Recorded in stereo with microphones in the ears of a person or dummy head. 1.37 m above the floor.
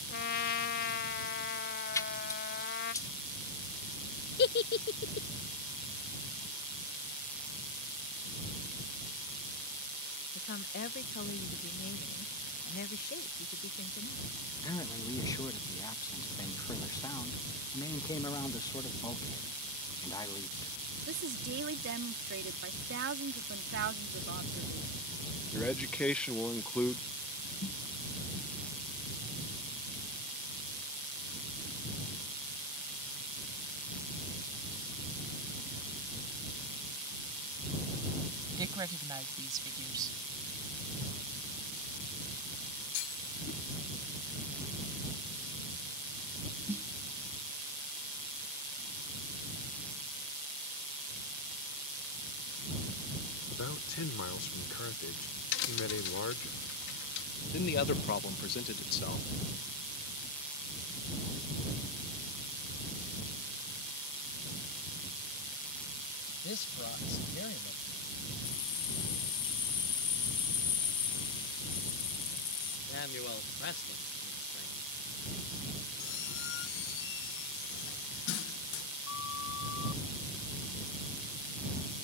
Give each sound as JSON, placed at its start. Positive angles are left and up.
{"t": 0.1, "sound": "a trumpet", "side_deg": 60}
{"t": 1.9, "sound": "a splash", "side_deg": 10}
{"t": 4.4, "sound": "a giggle", "side_deg": 45}
{"t": 10.3, "sound": "a woman speaking", "side_deg": 45}
{"t": 14.6, "sound": "a man speaking", "side_deg": 10}
{"t": 21.1, "sound": "a woman speaking", "side_deg": -70}
{"t": 25.5, "sound": "a man speaking", "side_deg": 10}
{"t": 27.6, "sound": "a snare drum", "side_deg": 25}
{"t": 38.6, "sound": "a woman speaking", "side_deg": -20}
{"t": 42.9, "sound": "a clunk", "side_deg": 70}
{"t": 46.7, "sound": "a snare drum", "side_deg": -10}
{"t": 53.5, "sound": "a man speaking", "side_deg": 75}
{"t": 55.5, "sound": "a crack", "side_deg": 75}
{"t": 57.5, "sound": "a man speaking", "side_deg": 60}
{"t": 66.4, "sound": "a man speaking", "side_deg": 70}
{"t": 68.4, "sound": "keys jangling", "side_deg": 20}
{"t": 72.9, "sound": "a man speaking", "side_deg": 65}
{"t": 76.0, "sound": "a squeak", "side_deg": 65}
{"t": 79.1, "sound": "a flute", "side_deg": 90}